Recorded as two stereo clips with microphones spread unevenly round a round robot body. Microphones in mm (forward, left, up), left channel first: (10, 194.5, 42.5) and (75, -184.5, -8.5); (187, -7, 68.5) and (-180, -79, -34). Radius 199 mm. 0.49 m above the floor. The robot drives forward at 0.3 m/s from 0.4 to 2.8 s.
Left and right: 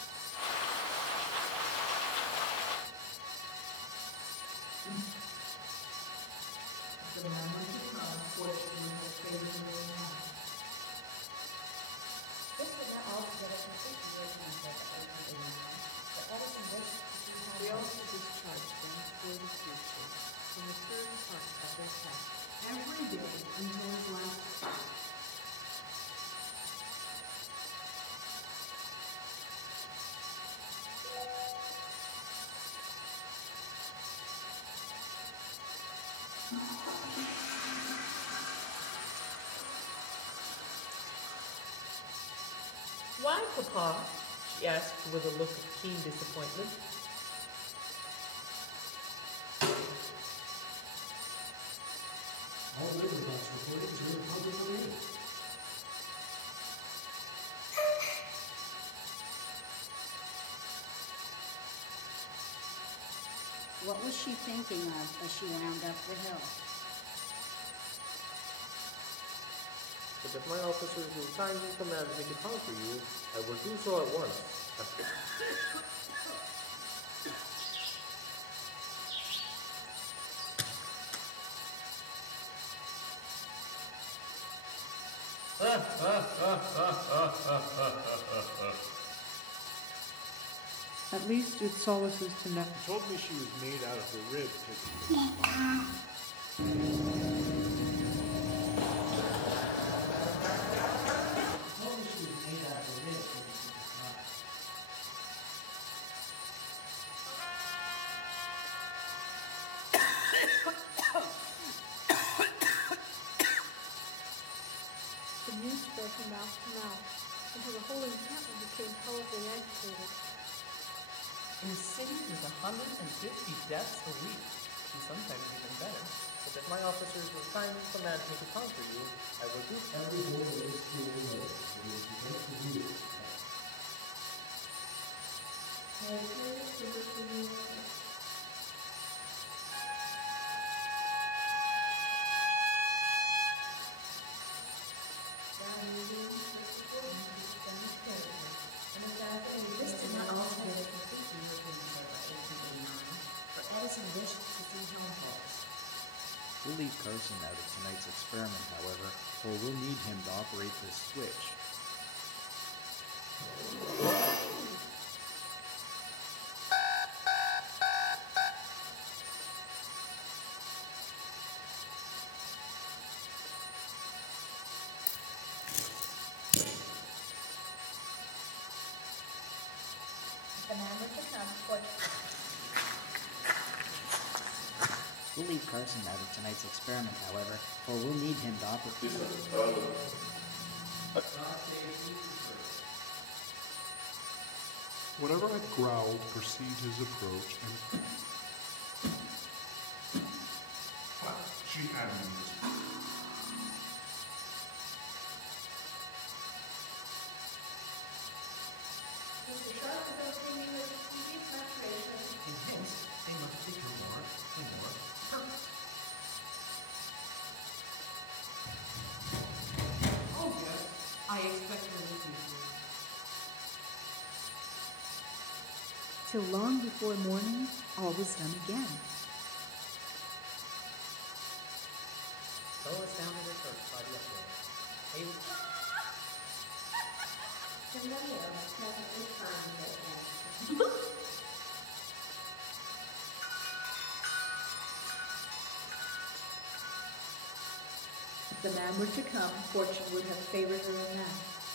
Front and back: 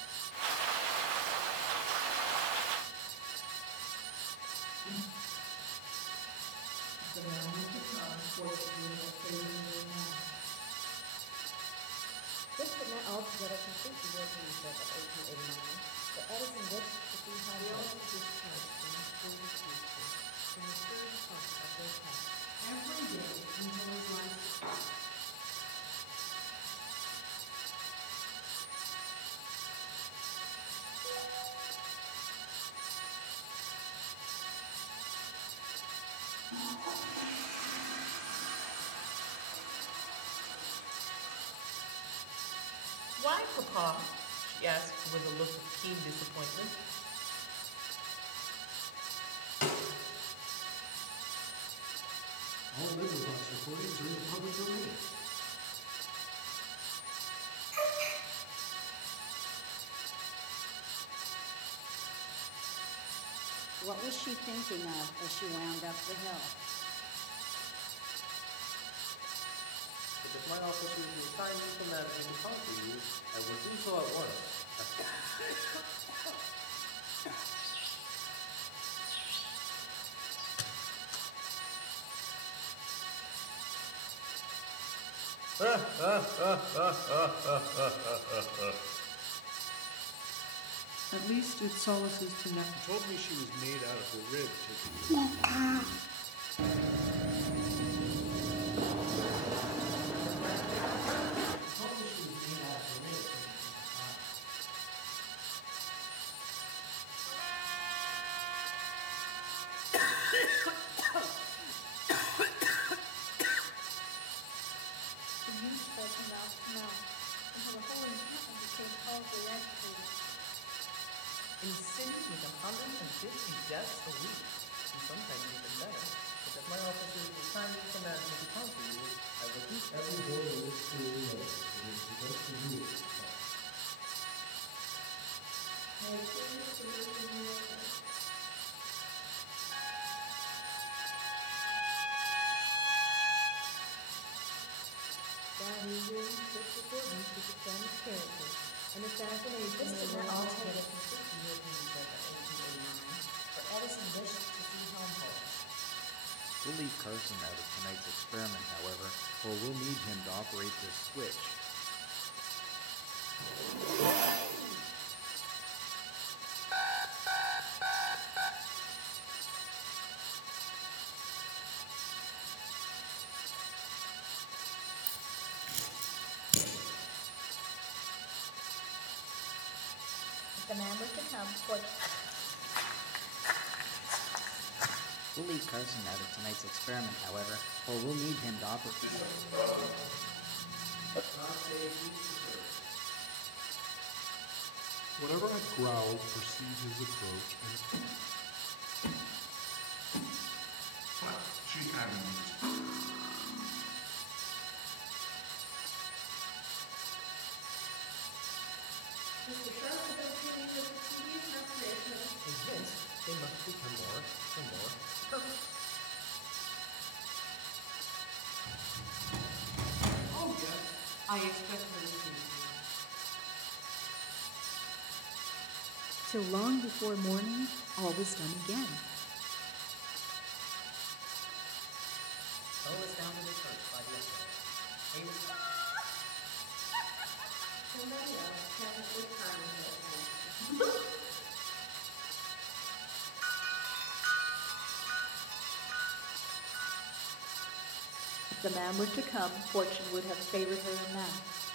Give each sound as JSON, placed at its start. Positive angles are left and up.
{"t": 4.8, "sound": "a whoosh", "azimuth_deg": 160, "distance_m": 0.9}
{"t": 7.0, "sound": "a woman speaking", "azimuth_deg": 145, "distance_m": 5.0}
{"t": 12.6, "sound": "a woman speaking", "azimuth_deg": -90, "distance_m": 1.7}
{"t": 17.6, "sound": "a woman speaking", "azimuth_deg": 65, "distance_m": 1.9}
{"t": 22.6, "sound": "a woman speaking", "azimuth_deg": -40, "distance_m": 3.5}
{"t": 24.6, "sound": "a piano", "azimuth_deg": -165, "distance_m": 8.0}
{"t": 31.0, "sound": "a ringtone", "azimuth_deg": -175, "distance_m": 6.0}
{"t": 36.5, "sound": "a toilet flushing", "azimuth_deg": 155, "distance_m": 5.0}
{"t": 43.2, "sound": "a woman speaking", "azimuth_deg": 180, "distance_m": 1.6}
{"t": 49.6, "sound": "a snare drum", "azimuth_deg": -65, "distance_m": 4.5}
{"t": 52.7, "sound": "a man speaking", "azimuth_deg": -85, "distance_m": 4.0}
{"t": 57.7, "sound": "a gasp", "azimuth_deg": 180, "distance_m": 4.0}
{"t": 63.8, "sound": "a woman speaking", "azimuth_deg": 150, "distance_m": 1.1}
{"t": 70.2, "sound": "a man speaking", "azimuth_deg": -5, "distance_m": 1.6}
{"t": 75.0, "sound": "a cough", "azimuth_deg": -35, "distance_m": 1.1}
{"t": 77.5, "sound": "a bird", "azimuth_deg": -85, "distance_m": 6.5}
{"t": 80.6, "sound": "a squeak", "azimuth_deg": 15, "distance_m": 1.8}
{"t": 85.6, "sound": "laughter", "azimuth_deg": -95, "distance_m": 2.0}
{"t": 91.1, "sound": "a woman speaking", "azimuth_deg": -20, "distance_m": 0.9}
{"t": 92.8, "sound": "a man speaking", "azimuth_deg": -155, "distance_m": 1.2}
{"t": 94.8, "sound": "a child speaking", "azimuth_deg": -100, "distance_m": 0.5}
{"t": 96.6, "sound": "running footsteps", "azimuth_deg": -140, "distance_m": 0.6}
{"t": 101.7, "sound": "a man speaking", "azimuth_deg": -150, "distance_m": 4.0}
{"t": 107.3, "sound": "a trumpet", "azimuth_deg": -170, "distance_m": 1.3}
{"t": 109.9, "sound": "a cough", "azimuth_deg": 75, "distance_m": 0.9}
{"t": 115.5, "sound": "a woman speaking", "azimuth_deg": 0, "distance_m": 1.4}
{"t": 121.6, "sound": "a woman speaking", "azimuth_deg": 25, "distance_m": 2.5}
{"t": 126.5, "sound": "a man speaking", "azimuth_deg": 80, "distance_m": 2.0}
{"t": 129.9, "sound": "a man speaking", "azimuth_deg": -110, "distance_m": 3.0}
{"t": 136.0, "sound": "a woman speaking", "azimuth_deg": -175, "distance_m": 5.5}
{"t": 139.7, "sound": "a trumpet", "azimuth_deg": -80, "distance_m": 8.5}
{"t": 145.6, "sound": "a woman speaking", "azimuth_deg": -90, "distance_m": 1.8}
{"t": 149.8, "sound": "a woman speaking", "azimuth_deg": -25, "distance_m": 3.0}
{"t": 156.6, "sound": "a man speaking", "azimuth_deg": 165, "distance_m": 0.7}
{"t": 163.4, "sound": "a zipper", "azimuth_deg": -175, "distance_m": 0.7}
{"t": 166.7, "sound": "an alarm clock", "azimuth_deg": 120, "distance_m": 0.8}
{"t": 175.1, "sound": "scissors", "azimuth_deg": 140, "distance_m": 6.0}
{"t": 180.6, "sound": "a woman speaking", "azimuth_deg": -85, "distance_m": 1.9}
{"t": 182.0, "sound": "footsteps", "azimuth_deg": -15, "distance_m": 4.0}
{"t": 185.4, "sound": "a man speaking", "azimuth_deg": 165, "distance_m": 0.9}
{"t": 189.0, "sound": "running footsteps", "azimuth_deg": 20, "distance_m": 2.5}
{"t": 191.3, "sound": "a man speaking", "azimuth_deg": -135, "distance_m": 6.0}
{"t": 195.2, "sound": "a man speaking", "azimuth_deg": 60, "distance_m": 1.0}
{"t": 197.9, "sound": "a whoosh", "azimuth_deg": -25, "distance_m": 1.6}
{"t": 201.2, "sound": "a man speaking", "azimuth_deg": -120, "distance_m": 3.5}
{"t": 202.6, "sound": "cutlery clinking", "azimuth_deg": -80, "distance_m": 1.2}
{"t": 209.5, "sound": "a woman speaking", "azimuth_deg": -110, "distance_m": 8.5}
{"t": 212.4, "sound": "a man speaking", "azimuth_deg": -50, "distance_m": 2.5}
{"t": 218.7, "sound": "a rattle", "azimuth_deg": 165, "distance_m": 3.5}
{"t": 220.3, "sound": "a woman speaking", "azimuth_deg": -135, "distance_m": 3.5}
{"t": 226.3, "sound": "a woman speaking", "azimuth_deg": -130, "distance_m": 0.7}
{"t": 232.8, "sound": "a man speaking", "azimuth_deg": -175, "distance_m": 2.5}
{"t": 235.4, "sound": "laughter", "azimuth_deg": -80, "distance_m": 3.0}
{"t": 237.8, "sound": "a woman speaking", "azimuth_deg": 175, "distance_m": 6.5}
{"t": 240.6, "sound": "a giggle", "azimuth_deg": 70, "distance_m": 2.5}
{"t": 243.4, "sound": "a doorbell", "azimuth_deg": 180, "distance_m": 3.0}
{"t": 248.5, "sound": "a woman speaking", "azimuth_deg": -100, "distance_m": 1.2}